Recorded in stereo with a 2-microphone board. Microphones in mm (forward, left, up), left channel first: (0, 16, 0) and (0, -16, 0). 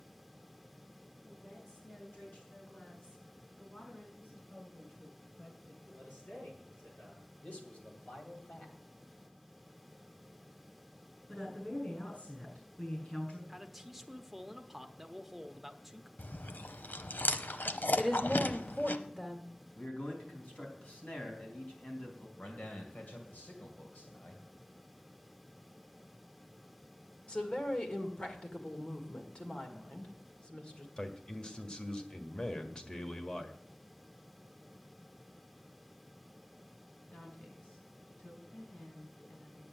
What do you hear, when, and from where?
1.2 s a woman speaking: 60° left (ahead or behind), 6.5 m; by 4.1 s 50° left (ahead or behind), 4 m
4.2 s a man speaking: 80° left, 8 m
5.8 s a man speaking: 80° left, 8.5 m
7.4 s a man speaking: 50° left (ahead or behind), 2.5 m
11.3 s a woman speaking: 45° left (ahead or behind), 6.5 m
13.5 s a man speaking: 5° right (ahead or behind), 0.9 m
16.2 s chewing: 85° left, 0.6 m
18.0 s a woman speaking: 15° left (ahead or behind), 1.6 m
19.8 s a man speaking: 60° left (ahead or behind), 3.5 m
22.4 s a man speaking: 65° left (ahead or behind), 2.5 m
27.3 s a woman speaking: 35° left (ahead or behind), 1.8 m
31.0 s a man speaking: 30° left (ahead or behind), 1.5 m
37.1 s a woman speaking: 60° left (ahead or behind), 4 m